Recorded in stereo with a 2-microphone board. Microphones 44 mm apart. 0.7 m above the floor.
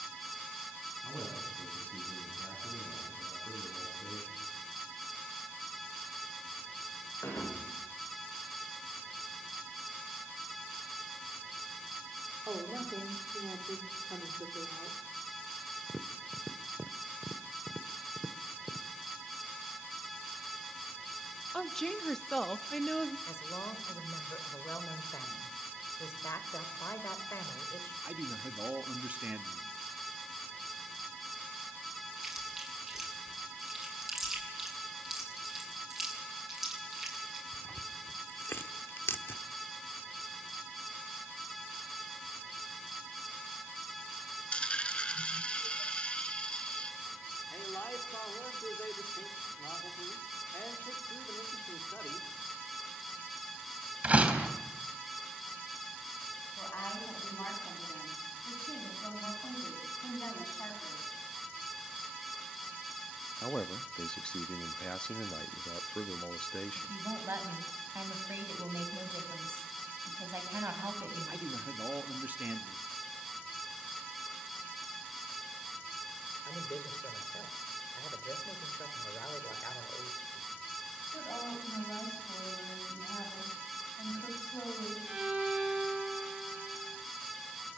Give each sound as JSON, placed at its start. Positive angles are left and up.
{"t": 1.0, "sound": "a man speaking", "side_deg": 35, "distance_m": 6.5}
{"t": 7.2, "sound": "a thud", "side_deg": 80, "distance_m": 9.0}
{"t": 12.5, "sound": "a woman speaking", "side_deg": -55, "distance_m": 2.0}
{"t": 15.9, "sound": "tapping", "side_deg": -30, "distance_m": 0.9}
{"t": 21.5, "sound": "a woman speaking", "side_deg": 15, "distance_m": 0.8}
{"t": 23.3, "sound": "a woman speaking", "side_deg": 80, "distance_m": 2.0}
{"t": 28.0, "sound": "a man speaking", "side_deg": -30, "distance_m": 1.0}
{"t": 32.2, "sound": "chewing", "side_deg": -10, "distance_m": 8.0}
{"t": 37.5, "sound": "tearing paper", "side_deg": 65, "distance_m": 1.2}
{"t": 44.5, "sound": "a dropped coin", "side_deg": 25, "distance_m": 0.8}
{"t": 47.5, "sound": "a man speaking", "side_deg": 45, "distance_m": 2.0}
{"t": 54.0, "sound": "a door slam", "side_deg": -30, "distance_m": 3.0}
{"t": 56.6, "sound": "a woman speaking", "side_deg": 50, "distance_m": 6.5}
{"t": 63.4, "sound": "a man speaking", "side_deg": 25, "distance_m": 0.5}
{"t": 66.8, "sound": "a woman speaking", "side_deg": -65, "distance_m": 4.0}
{"t": 71.3, "sound": "a man speaking", "side_deg": -35, "distance_m": 0.9}
{"t": 76.5, "sound": "a man speaking", "side_deg": 55, "distance_m": 2.5}
{"t": 81.1, "sound": "a woman speaking", "side_deg": 75, "distance_m": 5.0}
{"t": 85.0, "sound": "a violin", "side_deg": -20, "distance_m": 4.0}